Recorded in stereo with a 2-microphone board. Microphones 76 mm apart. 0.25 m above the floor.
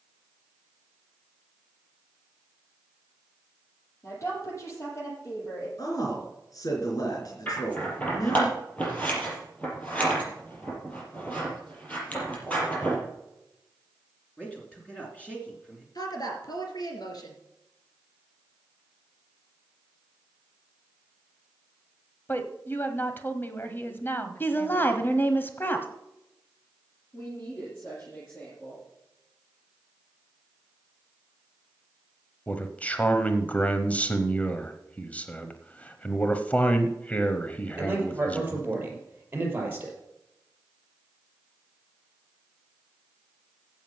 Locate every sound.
4.0 s a woman speaking: 40° left (ahead or behind), 8 m
5.8 s a man speaking: 50° left (ahead or behind), 4 m
7.5 s scissors: 20° left (ahead or behind), 5.5 m
14.4 s a man speaking: 15° left (ahead or behind), 3 m
15.9 s a woman speaking: 60° left (ahead or behind), 3.5 m
22.3 s a woman speaking: 30° left (ahead or behind), 1.2 m
24.4 s a woman speaking: 30° left (ahead or behind), 1.0 m
27.1 s a woman speaking: 25° left (ahead or behind), 7 m
32.5 s a man speaking: 20° left (ahead or behind), 0.9 m
37.8 s a man speaking: 25° right (ahead or behind), 5.5 m